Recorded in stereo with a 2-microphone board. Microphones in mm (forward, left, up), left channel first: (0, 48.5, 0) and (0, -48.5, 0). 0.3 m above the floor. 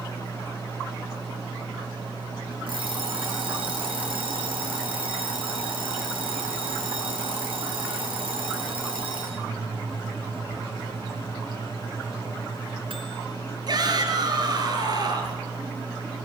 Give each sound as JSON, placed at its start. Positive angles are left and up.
{"t": 2.7, "sound": "an alarm clock", "side_deg": -60, "distance_m": 6.5}
{"t": 9.1, "sound": "a microwave", "side_deg": -65, "distance_m": 2.5}
{"t": 13.7, "sound": "a shout", "side_deg": -45, "distance_m": 4.5}